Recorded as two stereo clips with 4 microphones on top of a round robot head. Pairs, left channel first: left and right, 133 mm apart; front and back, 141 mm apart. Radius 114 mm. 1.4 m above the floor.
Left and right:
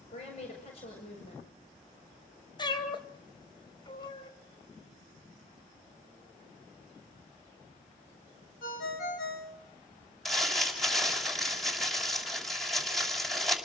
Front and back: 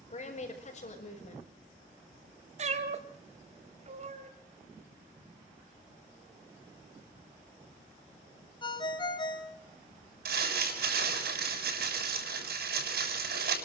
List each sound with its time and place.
0.1 s a woman speaking: 45° left, 6 m
2.6 s a cat meowing: 145° left, 2 m
8.6 s a ringtone: 55° left, 3 m
10.2 s crumpling: straight behind, 6.5 m